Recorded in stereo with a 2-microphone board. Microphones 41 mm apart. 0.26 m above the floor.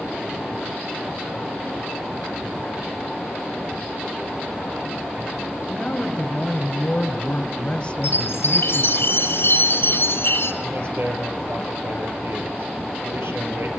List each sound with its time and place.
5.7 s a man speaking: 25° left (ahead or behind), 1.6 m
8.0 s a chime: 65° left (ahead or behind), 2.5 m
10.6 s a man speaking: 65° right (ahead or behind), 5.5 m